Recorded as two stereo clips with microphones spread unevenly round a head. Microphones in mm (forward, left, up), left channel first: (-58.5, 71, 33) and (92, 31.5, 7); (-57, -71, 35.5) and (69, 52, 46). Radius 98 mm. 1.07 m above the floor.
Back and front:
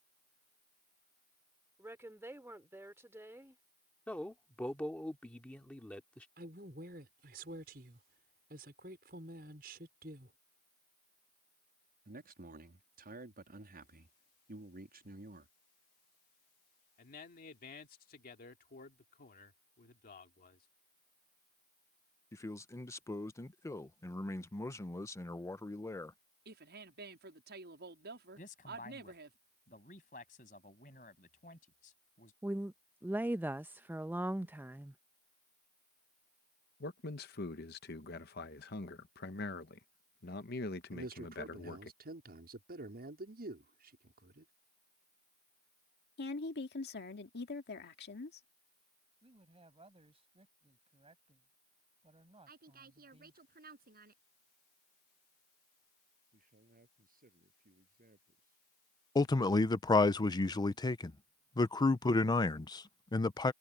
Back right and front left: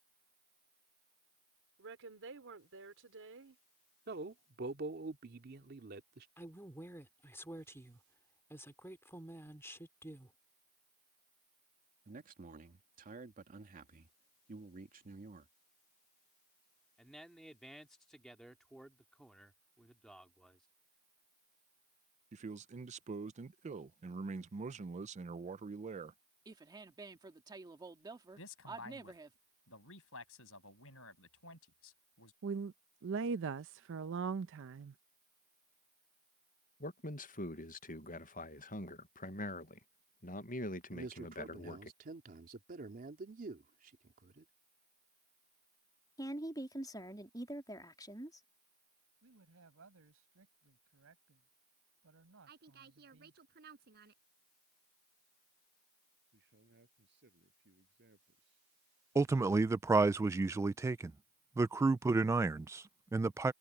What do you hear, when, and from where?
1.8 s a woman speaking: 60° left
4.1 s a man speaking: 85° left
6.4 s a woman speaking: 60° right
12.1 s a man speaking: straight ahead
17.0 s a man speaking: 135° left
22.3 s a man speaking: 90° left
26.4 s a woman speaking: 25° right
28.4 s a man speaking: 140° right
32.4 s a woman speaking: 65° left
36.8 s a man speaking: 170° right
40.9 s a man speaking: straight ahead
46.2 s a woman speaking: 155° left
49.2 s a man speaking: 40° left
52.5 s a woman speaking: 10° left
56.3 s a man speaking: 15° left
59.1 s a man speaking: 110° left